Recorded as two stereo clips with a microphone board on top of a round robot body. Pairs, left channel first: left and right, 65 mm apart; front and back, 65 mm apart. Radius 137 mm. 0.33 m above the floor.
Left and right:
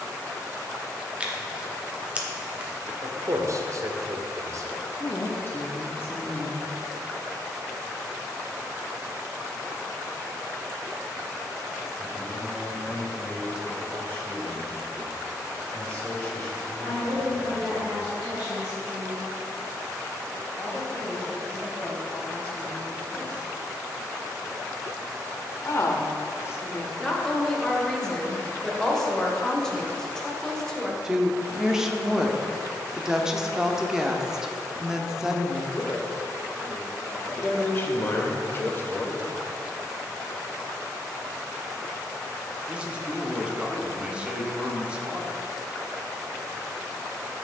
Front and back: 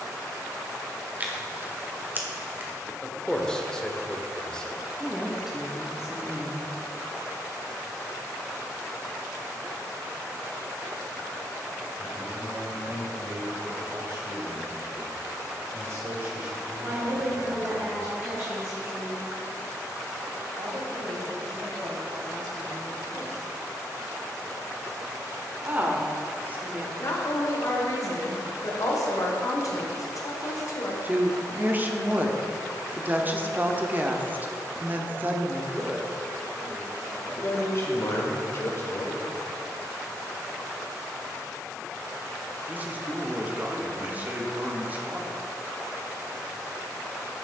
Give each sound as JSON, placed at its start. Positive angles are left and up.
{"t": 1.2, "sound": "tearing paper", "azimuth_deg": -145, "distance_m": 1.4}
{"t": 3.0, "sound": "a man speaking", "azimuth_deg": -75, "distance_m": 1.2}
{"t": 5.0, "sound": "a woman speaking", "azimuth_deg": 105, "distance_m": 1.3}
{"t": 12.0, "sound": "a man speaking", "azimuth_deg": 155, "distance_m": 2.0}
{"t": 16.8, "sound": "a woman speaking", "azimuth_deg": -135, "distance_m": 2.0}
{"t": 20.6, "sound": "a woman speaking", "azimuth_deg": 160, "distance_m": 2.5}
{"t": 25.6, "sound": "a woman speaking", "azimuth_deg": 125, "distance_m": 1.3}
{"t": 27.0, "sound": "a woman speaking", "azimuth_deg": 10, "distance_m": 1.8}
{"t": 31.0, "sound": "a woman speaking", "azimuth_deg": -160, "distance_m": 1.0}
{"t": 35.7, "sound": "a man speaking", "azimuth_deg": 130, "distance_m": 1.8}
{"t": 37.4, "sound": "a man speaking", "azimuth_deg": 40, "distance_m": 1.5}
{"t": 42.7, "sound": "a man speaking", "azimuth_deg": -145, "distance_m": 1.3}